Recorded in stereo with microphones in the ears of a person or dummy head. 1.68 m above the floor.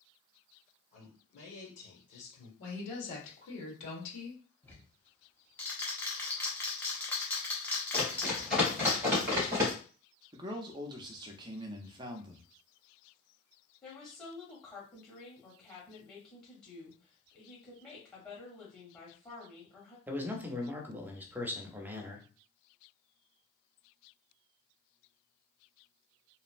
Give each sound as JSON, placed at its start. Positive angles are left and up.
{"t": 0.9, "sound": "a man speaking", "side_deg": 55, "distance_m": 1.3}
{"t": 2.6, "sound": "a woman speaking", "side_deg": 75, "distance_m": 1.4}
{"t": 4.6, "sound": "ticking", "side_deg": 10, "distance_m": 0.9}
{"t": 7.9, "sound": "running footsteps", "side_deg": 15, "distance_m": 1.8}
{"t": 10.3, "sound": "a man speaking", "side_deg": -25, "distance_m": 0.5}
{"t": 13.8, "sound": "a woman speaking", "side_deg": 15, "distance_m": 0.9}
{"t": 20.1, "sound": "a man speaking", "side_deg": -15, "distance_m": 0.6}